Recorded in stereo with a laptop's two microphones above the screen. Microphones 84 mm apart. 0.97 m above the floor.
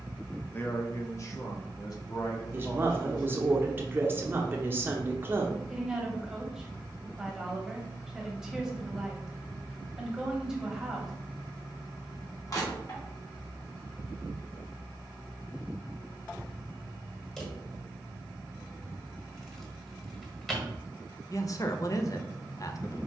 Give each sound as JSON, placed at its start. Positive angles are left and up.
{"t": 0.5, "sound": "a man speaking", "side_deg": 20, "distance_m": 0.9}
{"t": 2.5, "sound": "a woman speaking", "side_deg": -25, "distance_m": 0.8}
{"t": 5.7, "sound": "a woman speaking", "side_deg": -10, "distance_m": 0.9}
{"t": 12.5, "sound": "crushing", "side_deg": 45, "distance_m": 2.0}
{"t": 17.4, "sound": "a drawer", "side_deg": 5, "distance_m": 1.7}
{"t": 21.3, "sound": "a man speaking", "side_deg": 40, "distance_m": 0.5}